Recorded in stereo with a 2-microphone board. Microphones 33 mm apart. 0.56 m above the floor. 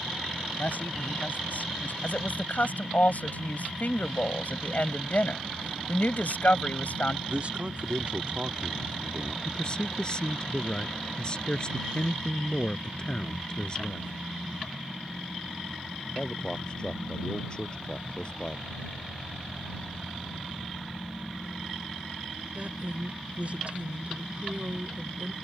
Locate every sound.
0.6 s a man speaking: 65° left (ahead or behind)
2.0 s a woman speaking: 60° left (ahead or behind)
7.3 s a man speaking: 45° right (ahead or behind)
9.4 s a man speaking: 25° left (ahead or behind)
16.1 s a man speaking: 30° left (ahead or behind)
22.6 s a woman speaking: 45° right (ahead or behind)